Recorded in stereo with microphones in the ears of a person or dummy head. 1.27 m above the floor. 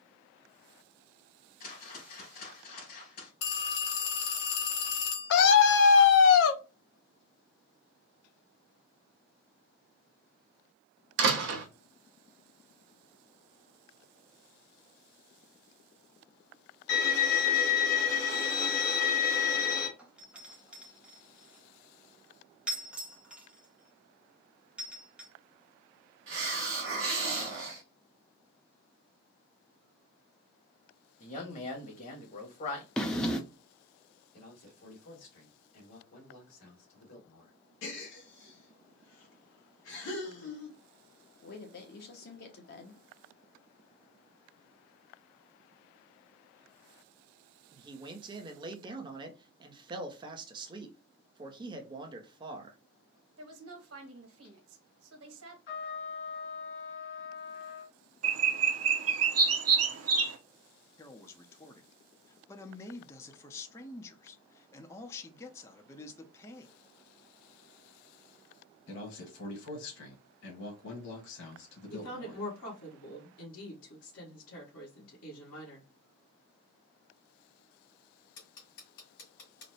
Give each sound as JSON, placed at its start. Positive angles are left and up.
{"t": 1.6, "sound": "a whoosh", "side_deg": 50, "distance_m": 2.5}
{"t": 3.4, "sound": "a phone ringing", "side_deg": 75, "distance_m": 1.0}
{"t": 5.3, "sound": "a scream", "side_deg": 75, "distance_m": 0.6}
{"t": 11.2, "sound": "a door slam", "side_deg": -65, "distance_m": 1.0}
{"t": 16.9, "sound": "a violin", "side_deg": 75, "distance_m": 2.5}
{"t": 20.0, "sound": "a doorbell", "side_deg": -10, "distance_m": 0.9}
{"t": 26.3, "sound": "a hiss", "side_deg": -60, "distance_m": 1.2}
{"t": 31.2, "sound": "a man speaking", "side_deg": 45, "distance_m": 1.3}
{"t": 33.0, "sound": "breathing", "side_deg": 5, "distance_m": 0.5}
{"t": 34.3, "sound": "a man speaking", "side_deg": 80, "distance_m": 2.0}
{"t": 37.8, "sound": "a gasp", "side_deg": 65, "distance_m": 1.7}
{"t": 41.4, "sound": "a woman speaking", "side_deg": 55, "distance_m": 0.8}
{"t": 47.7, "sound": "a man speaking", "side_deg": -25, "distance_m": 0.7}
{"t": 53.4, "sound": "a woman speaking", "side_deg": -75, "distance_m": 1.4}
{"t": 55.7, "sound": "a trumpet", "side_deg": 60, "distance_m": 2.0}
{"t": 58.2, "sound": "a bird", "side_deg": -70, "distance_m": 0.5}
{"t": 61.0, "sound": "a man speaking", "side_deg": 15, "distance_m": 0.6}
{"t": 68.9, "sound": "a man speaking", "side_deg": 65, "distance_m": 1.6}
{"t": 71.9, "sound": "a woman speaking", "side_deg": 75, "distance_m": 1.6}
{"t": 78.4, "sound": "ticking", "side_deg": 65, "distance_m": 2.0}